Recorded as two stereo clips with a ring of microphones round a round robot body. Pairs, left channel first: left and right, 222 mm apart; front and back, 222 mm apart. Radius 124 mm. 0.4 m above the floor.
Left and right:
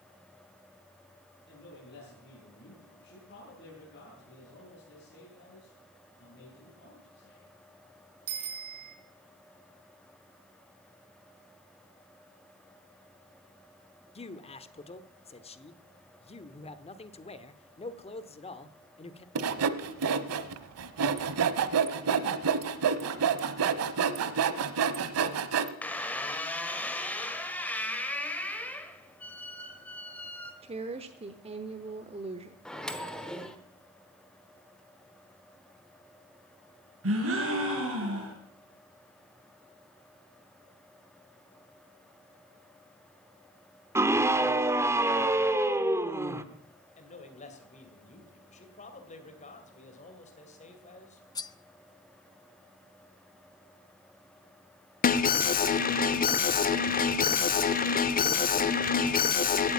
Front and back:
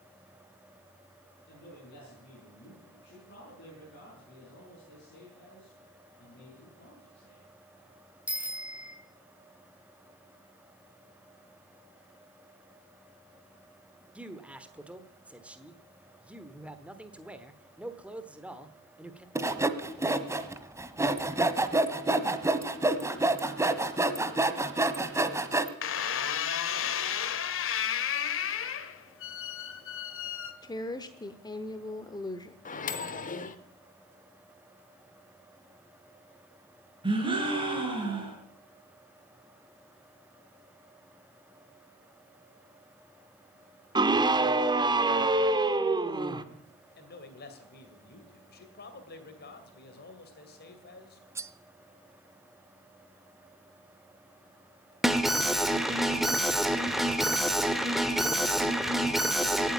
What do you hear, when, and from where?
1.5 s a man speaking: 45° left, 5.5 m
8.3 s a bicycle bell: 95° right, 3 m
14.2 s a man speaking: 100° left, 1.1 m
19.4 s sawing: 100° right, 0.9 m
25.8 s a squeak: 5° left, 1.1 m
30.6 s a woman speaking: 55° right, 1.0 m
32.6 s a microwave: 5° left, 1.0 m
37.0 s a gasp: 110° right, 4.5 m
44.0 s a scream: 150° right, 0.8 m
47.0 s a man speaking: 35° left, 2.5 m
51.4 s cutlery clinking: 125° left, 0.6 m
55.0 s an alarm: 90° left, 1.1 m